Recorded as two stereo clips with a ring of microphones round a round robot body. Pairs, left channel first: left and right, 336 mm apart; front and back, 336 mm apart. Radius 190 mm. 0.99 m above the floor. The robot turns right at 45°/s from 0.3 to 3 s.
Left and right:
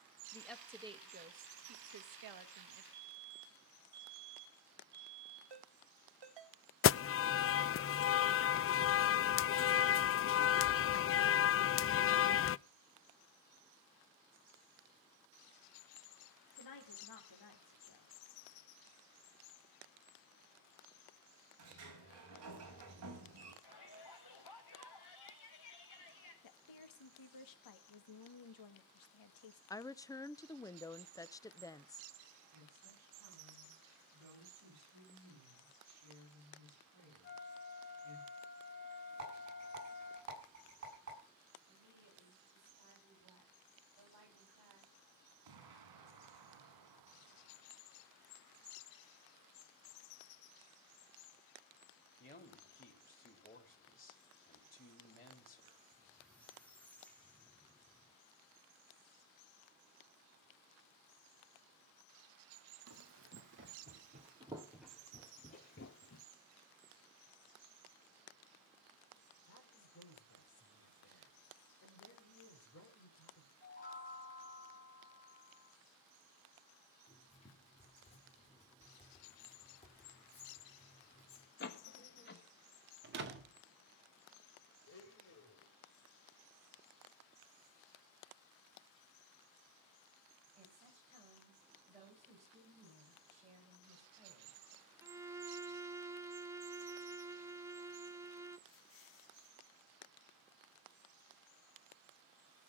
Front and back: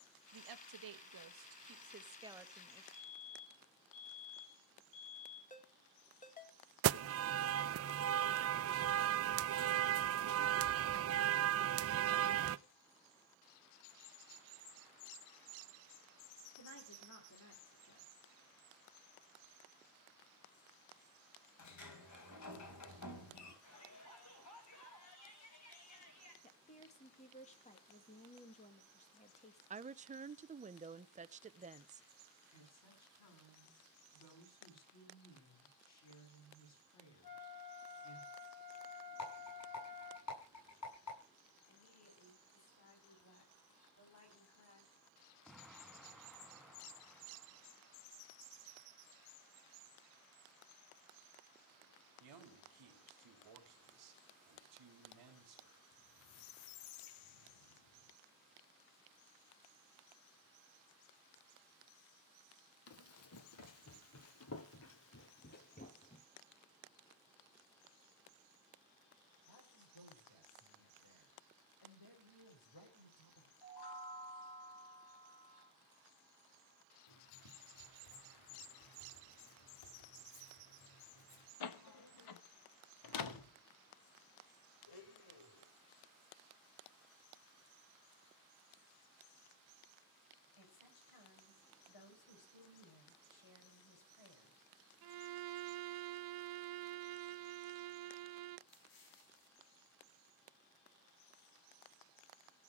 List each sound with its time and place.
0.3 s a woman speaking: 170° left, 1.5 m; by 2.8 s 75° right, 1.5 m
2.9 s a fire alarm: 50° right, 6 m; by 5.4 s 45° right, 6 m
5.5 s a ringtone: 70° right, 1.6 m
6.8 s an alarm: 140° left, 0.5 m
16.6 s a woman speaking: 55° left, 2.5 m
21.6 s a sliding door: 35° right, 3.5 m
23.6 s a shout: 50° left, 6 m
26.4 s a woman speaking: 70° left, 1.8 m
29.7 s a woman speaking: 155° left, 0.6 m
32.5 s a woman speaking: 40° right, 7.5 m
37.2 s a flute: 30° left, 2.5 m
39.2 s a rattle: 40° right, 10 m
41.7 s a woman speaking: 45° right, 8.5 m
45.5 s an explosion: 90° right, 2 m
52.2 s a man speaking: 155° left, 3 m
55.9 s a squeak: 5° left, 0.7 m
62.9 s running footsteps: 40° right, 1.8 m; by 66.2 s 70° left, 1.2 m
69.5 s a man speaking: 30° left, 5 m
73.6 s a chime: 20° left, 5 m
77.1 s writing: 15° left, 2.5 m
81.6 s a door slam: 25° left, 1.2 m
83.0 s a door slam: 25° right, 1.5 m
84.9 s a blender: 30° left, 3 m
90.6 s a woman speaking: 15° right, 6 m
95.0 s a violin: 170° right, 0.7 m
98.7 s an explosion: 30° left, 3.5 m